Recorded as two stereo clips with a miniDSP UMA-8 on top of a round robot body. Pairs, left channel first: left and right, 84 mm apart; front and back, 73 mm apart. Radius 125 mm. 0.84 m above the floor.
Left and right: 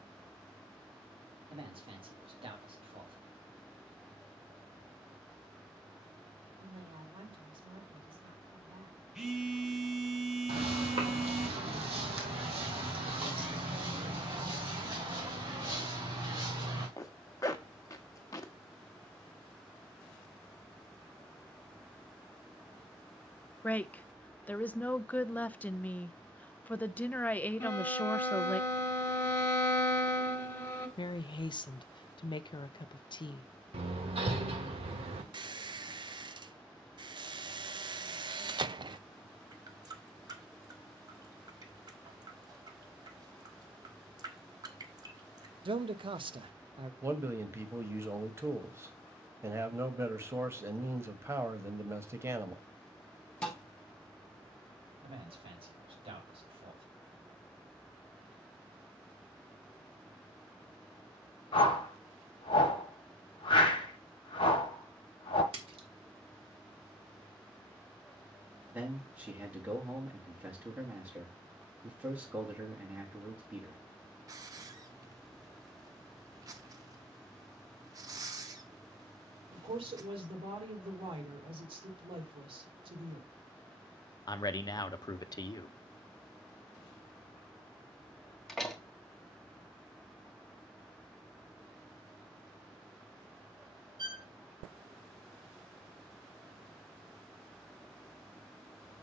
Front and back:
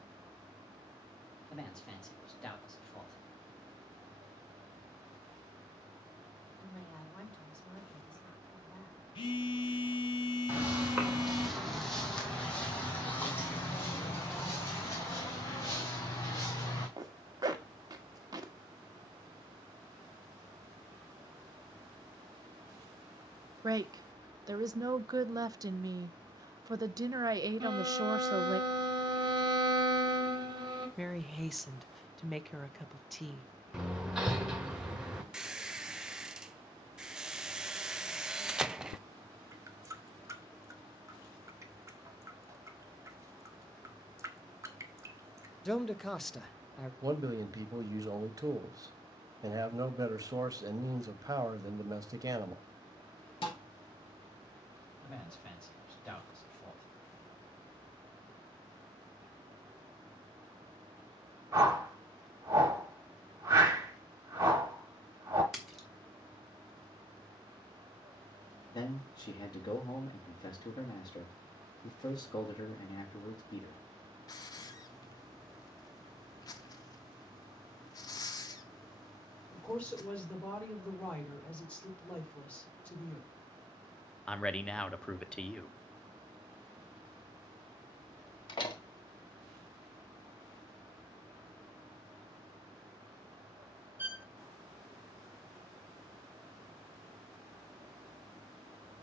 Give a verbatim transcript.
Advanced fancy was doubtless at fault. You may add one to his work and does not come back. Rake, there is no good left in me, for the dinner I ate on the shore so late. Mary hastened to make her a cup of tea. Joan DaCosta. One billion people use only tools and have no better source and means of power than domestic animal. The man's fancy was doubtless at fault. Then she had to go home and confess to her master, who first scolded her and afterwards beat her. Of course it was the body of the rider as it slipped lifeless to the earth. I'm ready now to prove it to you.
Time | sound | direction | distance
1.5 | a man speaking | 80° right | 2.5 m
6.6 | a woman speaking | 75° right | 4.5 m
9.2 | a phone buzzing | 5° right | 0.7 m
10.5 | footsteps | 115° right | 1.4 m
17.0 | a zipper | 145° left | 1.1 m
23.6 | a woman speaking | 160° left | 0.6 m
27.6 | a violin | 155° left | 1.2 m
31.0 | a woman speaking | 90° left | 0.6 m
33.7 | hammering | 100° right | 1.3 m
35.3 | a squeak | 100° right | 0.6 m
39.5 | a running tap | 130° right | 1.6 m
45.6 | a man speaking | 90° right | 0.8 m
47.0 | a man speaking | 150° right | 1.4 m
53.4 | a thud | 10° left | 1.5 m
55.0 | a man speaking | 80° right | 4 m
61.5 | a whoosh | 120° left | 1.1 m
65.5 | a splash | 95° right | 2 m
68.7 | a man speaking | 25° right | 2 m
74.3 | a hiss | 40° right | 0.7 m
79.5 | a woman speaking | 75° right | 3 m
84.3 | a man speaking | 75° left | 1.1 m
88.5 | a door slam | 5° left | 1.8 m
94.0 | a violin | 115° right | 2.5 m